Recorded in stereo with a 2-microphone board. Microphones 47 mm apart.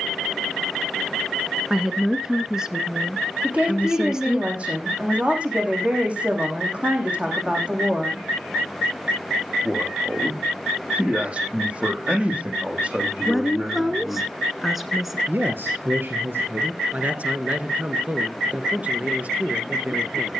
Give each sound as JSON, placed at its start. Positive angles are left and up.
{"t": 1.7, "sound": "a woman speaking", "side_deg": -10, "distance_m": 1.3}
{"t": 3.4, "sound": "a woman speaking", "side_deg": -25, "distance_m": 5.5}
{"t": 9.6, "sound": "a man speaking", "side_deg": -25, "distance_m": 4.5}
{"t": 13.2, "sound": "a woman speaking", "side_deg": 0, "distance_m": 1.1}
{"t": 15.3, "sound": "a man speaking", "side_deg": -45, "distance_m": 2.0}
{"t": 16.9, "sound": "a man speaking", "side_deg": -30, "distance_m": 1.8}